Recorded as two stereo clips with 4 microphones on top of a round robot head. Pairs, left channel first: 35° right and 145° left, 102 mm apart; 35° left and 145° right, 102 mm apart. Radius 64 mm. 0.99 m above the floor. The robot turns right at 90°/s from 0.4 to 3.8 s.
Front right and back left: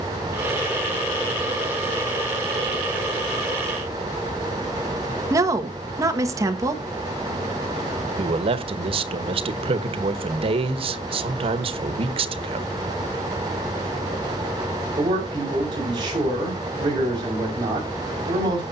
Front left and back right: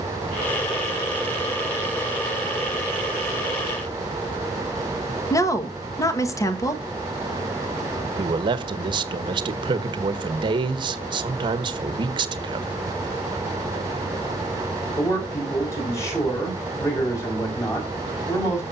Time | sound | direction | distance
5.3 | a woman speaking | 90° left | 1.4 m
8.2 | a man speaking | 175° left | 1.2 m
15.0 | a man speaking | 95° left | 5.5 m